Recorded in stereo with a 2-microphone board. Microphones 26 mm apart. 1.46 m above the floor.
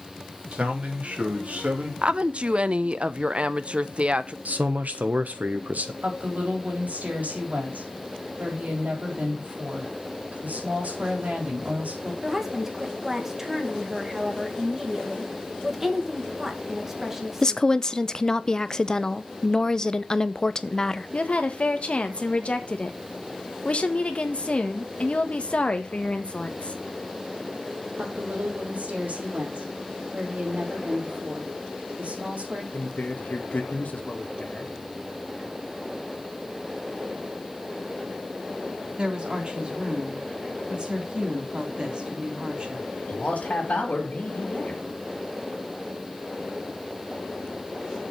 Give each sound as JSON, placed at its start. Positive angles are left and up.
{"t": 0.5, "sound": "a man speaking", "side_deg": -60, "distance_m": 2.5}
{"t": 2.0, "sound": "a woman speaking", "side_deg": -50, "distance_m": 0.6}
{"t": 4.5, "sound": "a man speaking", "side_deg": -85, "distance_m": 1.1}
{"t": 6.0, "sound": "a woman speaking", "side_deg": -85, "distance_m": 4.5}
{"t": 12.2, "sound": "a woman speaking", "side_deg": -15, "distance_m": 2.0}
{"t": 17.4, "sound": "a woman speaking", "side_deg": 25, "distance_m": 0.6}
{"t": 21.1, "sound": "a woman speaking", "side_deg": 50, "distance_m": 1.4}
{"t": 28.0, "sound": "a woman speaking", "side_deg": -80, "distance_m": 4.0}
{"t": 32.7, "sound": "a man speaking", "side_deg": 70, "distance_m": 1.5}
{"t": 39.0, "sound": "a woman speaking", "side_deg": -40, "distance_m": 3.0}
{"t": 43.1, "sound": "a man speaking", "side_deg": 65, "distance_m": 2.5}